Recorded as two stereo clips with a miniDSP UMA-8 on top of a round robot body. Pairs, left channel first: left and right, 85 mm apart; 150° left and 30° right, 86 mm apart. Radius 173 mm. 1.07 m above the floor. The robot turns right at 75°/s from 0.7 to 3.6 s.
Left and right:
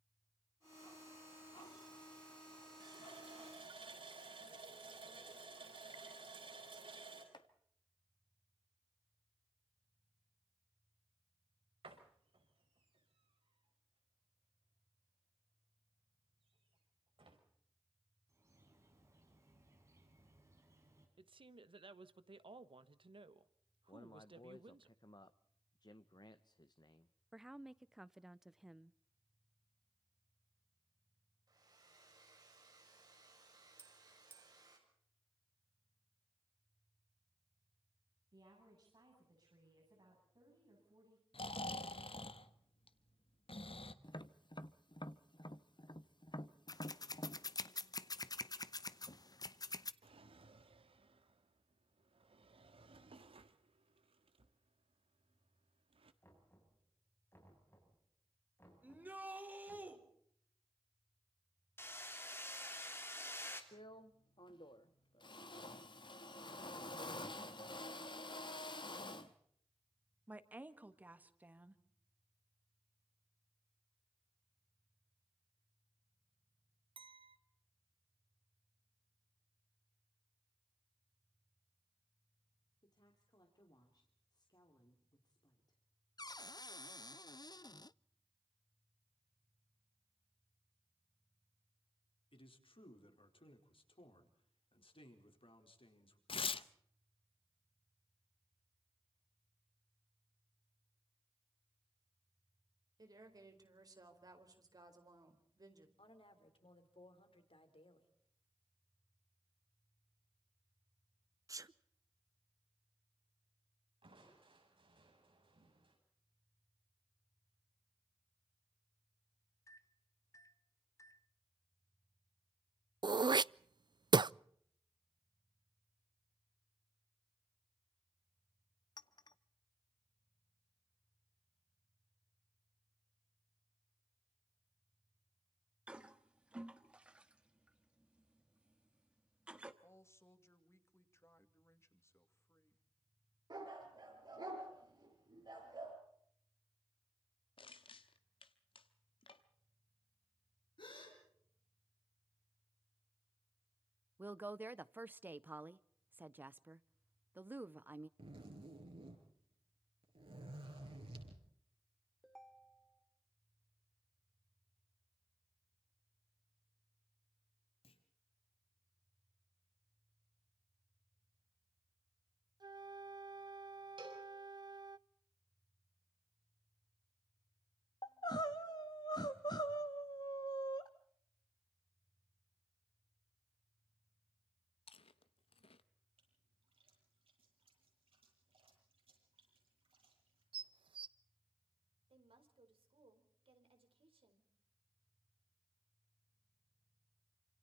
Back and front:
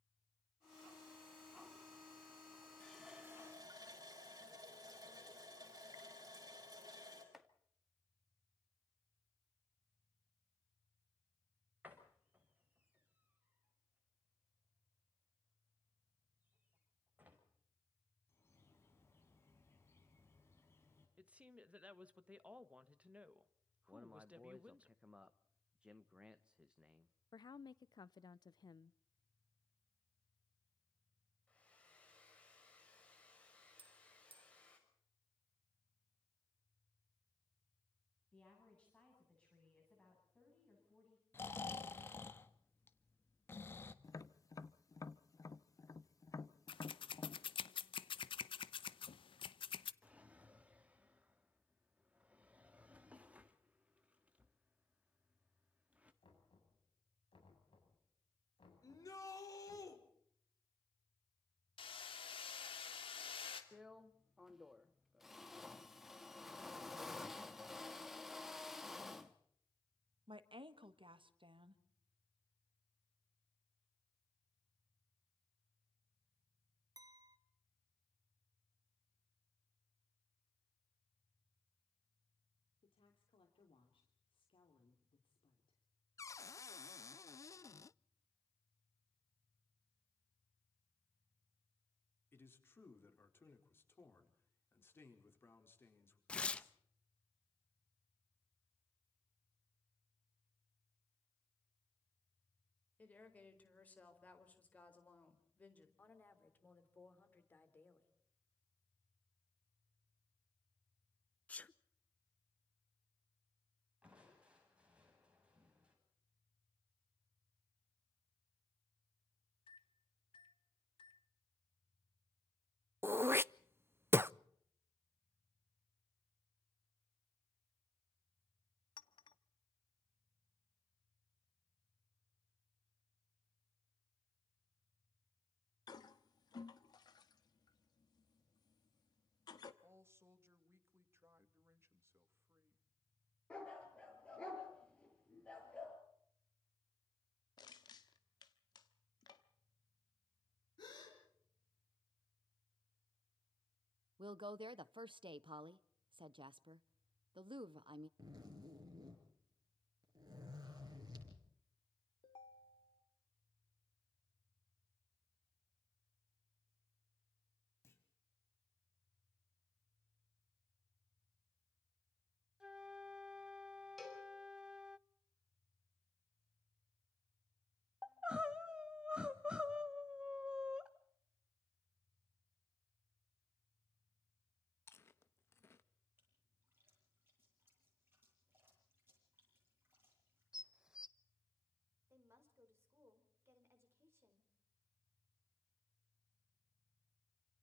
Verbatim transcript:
It seemed that that was what they all wanted to know. Who One of my boys will pick him up. Jim Grant's his name. For how make a confidant of him? The average size of the tree is about thirty or forty feet. Still on door. My ankle, gasped Dan. The tax collector watched, scowling with spite. It is true that our tunic was torn and stained with brown stains. It arrogated to herself that which was God's alone, vengeance. On an average, more than four hundred died daily. Soldier weakly tried to wrench himself free. We'll go there the first day, Polly, said Jasper. The Louvre, I mean. They must go to school, get an education.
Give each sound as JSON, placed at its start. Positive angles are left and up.
{"t": 2.8, "sound": "a running tap", "azimuth_deg": -135, "distance_m": 8.0}
{"t": 7.3, "sound": "chopping", "azimuth_deg": 60, "distance_m": 1.9}
{"t": 11.8, "sound": "a door slam", "azimuth_deg": -100, "distance_m": 6.0}
{"t": 18.3, "sound": "a bird", "azimuth_deg": -150, "distance_m": 5.0}
{"t": 21.2, "sound": "a woman speaking", "azimuth_deg": -105, "distance_m": 1.6}
{"t": 23.9, "sound": "a man speaking", "azimuth_deg": 50, "distance_m": 0.9}
{"t": 27.3, "sound": "a woman speaking", "azimuth_deg": -175, "distance_m": 0.6}
{"t": 31.5, "sound": "a hair dryer", "azimuth_deg": -135, "distance_m": 6.5}
{"t": 33.8, "sound": "a bell", "azimuth_deg": -25, "distance_m": 2.5}
{"t": 38.3, "sound": "a woman speaking", "azimuth_deg": -130, "distance_m": 8.5}
{"t": 41.3, "sound": "snoring", "azimuth_deg": 85, "distance_m": 1.4}
{"t": 44.0, "sound": "tapping", "azimuth_deg": 105, "distance_m": 1.4}
{"t": 46.7, "sound": "scissors", "azimuth_deg": 135, "distance_m": 1.0}
{"t": 50.0, "sound": "a drawer", "azimuth_deg": -105, "distance_m": 1.2}
{"t": 56.2, "sound": "knocking", "azimuth_deg": 150, "distance_m": 8.5}
{"t": 58.8, "sound": "a shout", "azimuth_deg": -160, "distance_m": 5.0}
{"t": 61.8, "sound": "hammering", "azimuth_deg": 155, "distance_m": 3.0}
{"t": 63.7, "sound": "a drill", "azimuth_deg": 55, "distance_m": 0.7}
{"t": 70.3, "sound": "a woman speaking", "azimuth_deg": -20, "distance_m": 1.9}
{"t": 77.0, "sound": "a clink", "azimuth_deg": -75, "distance_m": 1.4}
{"t": 82.8, "sound": "a woman speaking", "azimuth_deg": 135, "distance_m": 3.0}
{"t": 86.2, "sound": "a cupboard door", "azimuth_deg": 110, "distance_m": 0.6}
{"t": 92.3, "sound": "a man speaking", "azimuth_deg": 85, "distance_m": 4.5}
{"t": 96.3, "sound": "tearing paper", "azimuth_deg": 75, "distance_m": 0.9}
{"t": 103.0, "sound": "a woman speaking", "azimuth_deg": -135, "distance_m": 4.5}
{"t": 106.0, "sound": "a woman speaking", "azimuth_deg": 80, "distance_m": 4.0}
{"t": 111.5, "sound": "a sneeze", "azimuth_deg": -135, "distance_m": 0.9}
{"t": 114.0, "sound": "crushing", "azimuth_deg": -105, "distance_m": 9.0}
{"t": 119.7, "sound": "a microwave", "azimuth_deg": 145, "distance_m": 1.2}
{"t": 123.0, "sound": "throat clearing", "azimuth_deg": -85, "distance_m": 0.5}
{"t": 129.0, "sound": "a clink", "azimuth_deg": 130, "distance_m": 0.7}
{"t": 135.9, "sound": "a toilet flushing", "azimuth_deg": -170, "distance_m": 1.2}
{"t": 139.8, "sound": "a man speaking", "azimuth_deg": 30, "distance_m": 2.5}
{"t": 143.5, "sound": "a dog barking", "azimuth_deg": -130, "distance_m": 6.0}
{"t": 147.6, "sound": "crushing", "azimuth_deg": 110, "distance_m": 1.2}
{"t": 150.8, "sound": "a gasp", "azimuth_deg": 115, "distance_m": 6.0}
{"t": 154.2, "sound": "a woman speaking", "azimuth_deg": -25, "distance_m": 0.7}
{"t": 158.2, "sound": "a zipper", "azimuth_deg": -75, "distance_m": 5.0}
{"t": 162.2, "sound": "a ringtone", "azimuth_deg": 175, "distance_m": 1.8}
{"t": 167.8, "sound": "a clunk", "azimuth_deg": 90, "distance_m": 1.5}
{"t": 172.6, "sound": "a flute", "azimuth_deg": -110, "distance_m": 0.8}
{"t": 174.0, "sound": "a cowbell", "azimuth_deg": -120, "distance_m": 6.5}
{"t": 178.0, "sound": "crying", "azimuth_deg": 50, "distance_m": 0.6}
{"t": 184.9, "sound": "chewing", "azimuth_deg": 90, "distance_m": 0.7}
{"t": 186.2, "sound": "a splash", "azimuth_deg": -95, "distance_m": 9.5}
{"t": 190.5, "sound": "dishes clattering", "azimuth_deg": -110, "distance_m": 0.6}
{"t": 192.1, "sound": "a woman speaking", "azimuth_deg": -90, "distance_m": 4.5}